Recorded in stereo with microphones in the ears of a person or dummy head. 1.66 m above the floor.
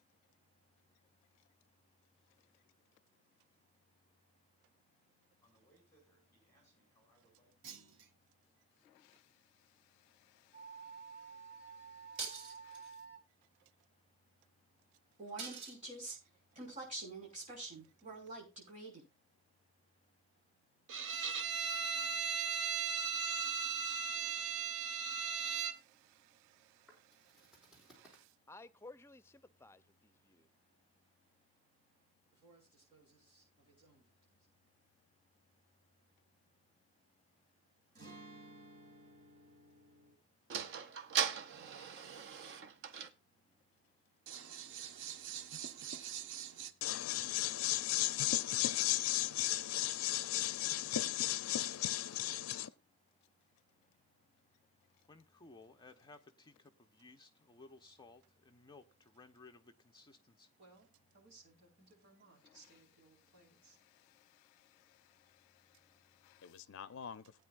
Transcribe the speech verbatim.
Warning features, complexion, and expression were alike degraded. I cordially sympathize with these views. The forest disposes of its own When cool, add half a teacup of yeast, a little salt, and milk to render it of the consistency. Well, I was sent up into Vermont to stay at the old place. It was not long before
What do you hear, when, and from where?
5.4 s a man speaking: 10° left (ahead or behind), 6.5 m
7.6 s a clunk: 80° right, 1.9 m
10.5 s a flute: 10° right (ahead or behind), 3 m
12.2 s breaking glass: 70° right (ahead or behind), 4 m
15.2 s a woman speaking: 40° right (ahead or behind), 5.5 m
20.9 s a violin: 75° right (ahead or behind), 0.9 m
26.9 s footsteps: 5° left (ahead or behind), 3.5 m; by 28.2 s 10° right (ahead or behind), 4 m
28.5 s a man speaking: 15° left (ahead or behind), 0.5 m
32.3 s a man speaking: 30° right (ahead or behind), 7 m
38.0 s a guitar: 45° right (ahead or behind), 6 m
40.5 s a sliding door: 65° right (ahead or behind), 1.0 m
44.3 s scissors: 75° right (ahead or behind), 1.2 m
46.8 s scissors: 80° left, 0.5 m
55.1 s a man speaking: 25° left (ahead or behind), 0.9 m
60.6 s a woman speaking: 60° right (ahead or behind), 4.5 m
66.4 s a man speaking: 65° left (ahead or behind), 0.6 m